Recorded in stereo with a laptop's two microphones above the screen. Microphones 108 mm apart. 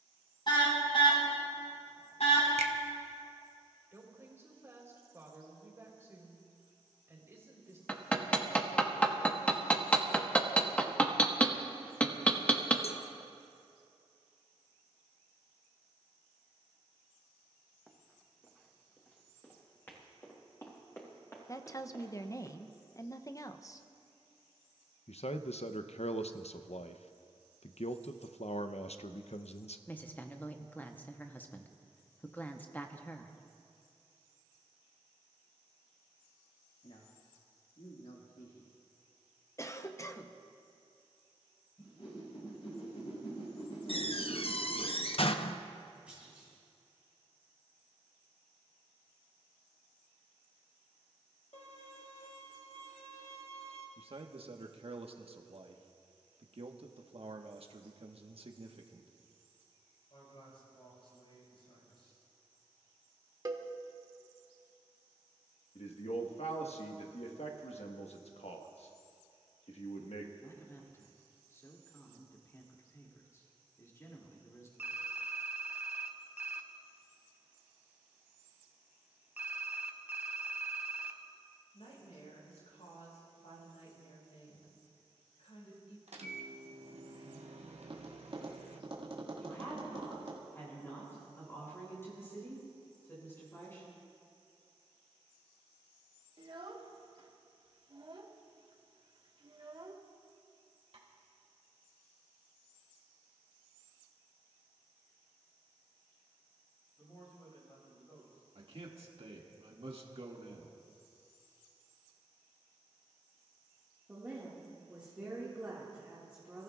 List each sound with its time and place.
0.5 s a car horn: 50° left (ahead or behind), 5 m; by 2.5 s 80° left, 4.5 m
2.6 s a finger snap: 85° right, 0.9 m
3.9 s a woman speaking: 25° right (ahead or behind), 3.5 m
7.9 s hammering: 15° left (ahead or behind), 1.2 m
12.8 s a cowbell: 70° left (ahead or behind), 0.6 m
17.9 s running footsteps: 5° left (ahead or behind), 3 m; by 22.5 s 30° left (ahead or behind), 5 m
21.5 s a woman speaking: 30° left (ahead or behind), 0.5 m
25.1 s a man speaking: 75° left (ahead or behind), 0.6 m
29.9 s a woman speaking: 15° left (ahead or behind), 0.7 m
36.8 s a man speaking: 75° left (ahead or behind), 1.7 m
39.6 s a cough: 25° left (ahead or behind), 0.6 m
41.8 s a whoosh: 65° left (ahead or behind), 6 m
43.9 s a door slam: 60° left (ahead or behind), 0.5 m
46.1 s a clunk: 10° right (ahead or behind), 3.5 m
51.5 s a violin: 80° left, 1.9 m
54.0 s a man speaking: 60° right (ahead or behind), 1.1 m
60.1 s a man speaking: 55° left (ahead or behind), 4.5 m
63.5 s a cowbell: 35° right (ahead or behind), 1.3 m
65.8 s a man speaking: 75° left (ahead or behind), 1.3 m
70.4 s a man speaking: 25° left (ahead or behind), 2.5 m
74.8 s typing on a keyboard: 15° right (ahead or behind), 1.0 m
81.7 s a woman speaking: 75° left (ahead or behind), 4.5 m
86.1 s a microwave: 80° right, 1.0 m
87.8 s tapping: 50° right (ahead or behind), 1.7 m
89.4 s a woman speaking: 20° left (ahead or behind), 5.5 m
96.4 s a child speaking: 50° right (ahead or behind), 1.4 m
100.9 s tapping: 65° right (ahead or behind), 2.5 m
107.0 s a man speaking: 35° left (ahead or behind), 5.5 m
108.5 s a man speaking: 65° right (ahead or behind), 1.9 m
114.1 s a woman speaking: 15° right (ahead or behind), 1.7 m